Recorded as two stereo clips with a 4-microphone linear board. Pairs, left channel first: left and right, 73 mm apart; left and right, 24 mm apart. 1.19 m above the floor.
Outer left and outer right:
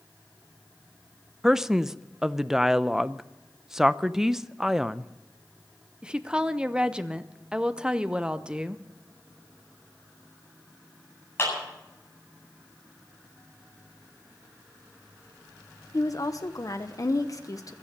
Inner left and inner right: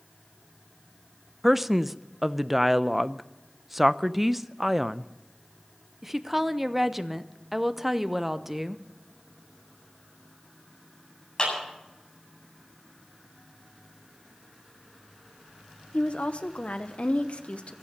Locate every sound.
1.4 s a man speaking: 5° right (ahead or behind), 0.5 m
6.0 s a woman speaking: 15° right (ahead or behind), 0.6 m
11.4 s a clap: 30° left (ahead or behind), 9.5 m
15.9 s a woman speaking: 50° left (ahead or behind), 0.8 m